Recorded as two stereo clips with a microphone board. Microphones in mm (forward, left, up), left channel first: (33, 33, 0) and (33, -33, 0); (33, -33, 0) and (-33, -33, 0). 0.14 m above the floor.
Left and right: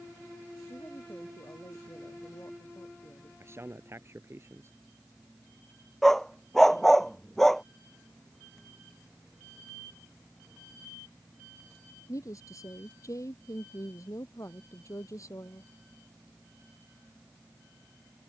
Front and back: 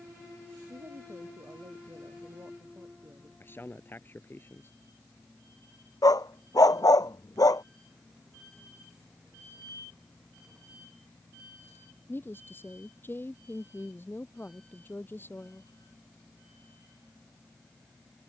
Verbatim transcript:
He's referring to a late dinner when Walter Farnsworth. I shall not tax your patience. Needless to say, J. Pinkney is no product of Georgia soil.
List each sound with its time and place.
0.7 s a woman speaking: 135° left
3.4 s a man speaking: 50° right
6.0 s a dog barking: 5° left
12.1 s a woman speaking: 55° left